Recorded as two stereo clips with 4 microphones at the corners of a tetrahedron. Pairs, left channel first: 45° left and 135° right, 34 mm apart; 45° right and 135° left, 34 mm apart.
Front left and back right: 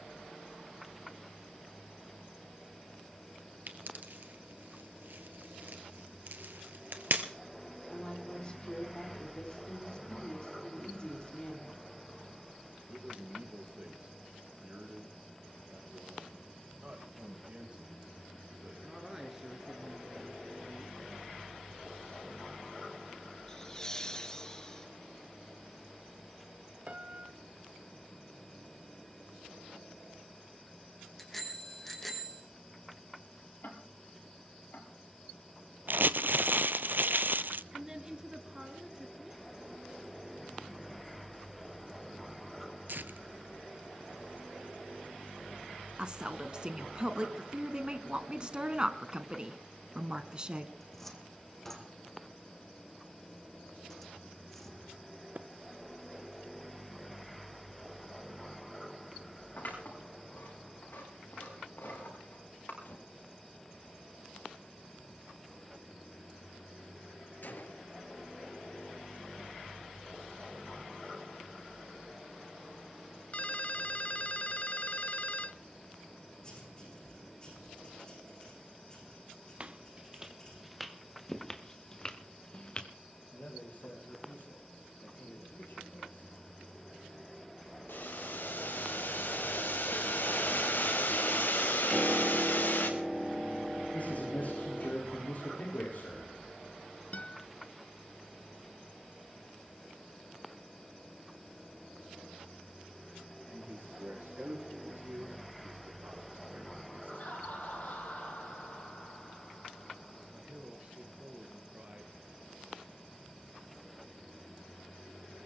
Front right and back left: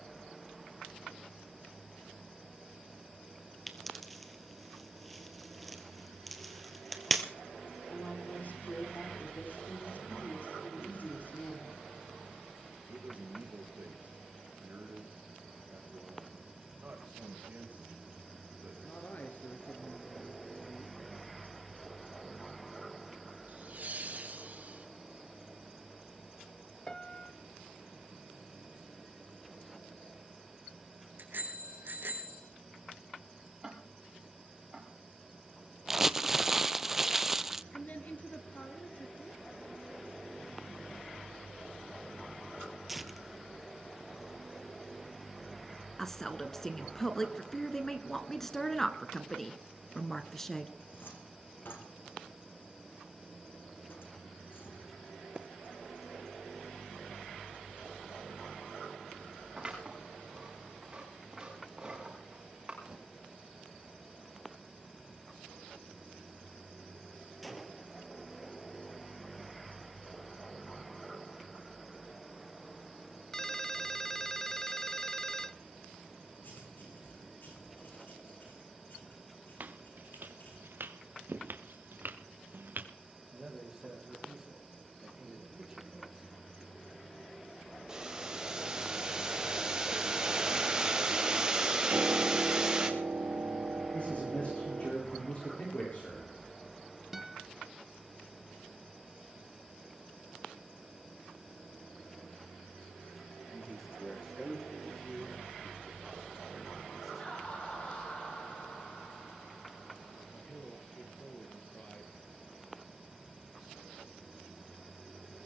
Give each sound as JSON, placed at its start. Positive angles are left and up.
{"t": 3.7, "sound": "a pop", "azimuth_deg": -130, "distance_m": 2.0}
{"t": 7.9, "sound": "a woman speaking", "azimuth_deg": -15, "distance_m": 6.5}
{"t": 12.9, "sound": "a man speaking", "azimuth_deg": 175, "distance_m": 4.5}
{"t": 18.8, "sound": "a man speaking", "azimuth_deg": -55, "distance_m": 2.0}
{"t": 23.5, "sound": "laughter", "azimuth_deg": 110, "distance_m": 2.5}
{"t": 26.9, "sound": "a piano", "azimuth_deg": -105, "distance_m": 1.1}
{"t": 31.2, "sound": "a bicycle bell", "azimuth_deg": 130, "distance_m": 4.5}
{"t": 33.6, "sound": "ticking", "azimuth_deg": 60, "distance_m": 3.0}
{"t": 35.9, "sound": "crumpling", "azimuth_deg": -145, "distance_m": 0.6}
{"t": 37.7, "sound": "a woman speaking", "azimuth_deg": -65, "distance_m": 2.0}
{"t": 42.9, "sound": "tearing paper", "azimuth_deg": -140, "distance_m": 0.9}
{"t": 46.0, "sound": "a woman speaking", "azimuth_deg": -110, "distance_m": 1.2}
{"t": 50.8, "sound": "a cupboard door", "azimuth_deg": -35, "distance_m": 3.0}
{"t": 55.4, "sound": "a splash", "azimuth_deg": -165, "distance_m": 0.7}
{"t": 59.6, "sound": "scissors", "azimuth_deg": 65, "distance_m": 7.5}
{"t": 62.8, "sound": "a gunshot", "azimuth_deg": 70, "distance_m": 4.5}
{"t": 67.4, "sound": "a gunshot", "azimuth_deg": 45, "distance_m": 1.7}
{"t": 73.3, "sound": "a ringtone", "azimuth_deg": 20, "distance_m": 0.6}
{"t": 76.4, "sound": "writing", "azimuth_deg": -20, "distance_m": 8.0}
{"t": 79.6, "sound": "footsteps", "azimuth_deg": 170, "distance_m": 1.4}
{"t": 83.3, "sound": "a man speaking", "azimuth_deg": 55, "distance_m": 3.5}
{"t": 87.9, "sound": "boiling", "azimuth_deg": 60, "distance_m": 3.5}
{"t": 91.9, "sound": "a piano", "azimuth_deg": 140, "distance_m": 0.8}
{"t": 93.9, "sound": "a man speaking", "azimuth_deg": 5, "distance_m": 8.0}
{"t": 97.1, "sound": "a guitar", "azimuth_deg": 55, "distance_m": 1.4}
{"t": 103.5, "sound": "a man speaking", "azimuth_deg": -140, "distance_m": 6.0}
{"t": 107.1, "sound": "laughter", "azimuth_deg": 10, "distance_m": 5.5}
{"t": 110.3, "sound": "a man speaking", "azimuth_deg": -90, "distance_m": 2.5}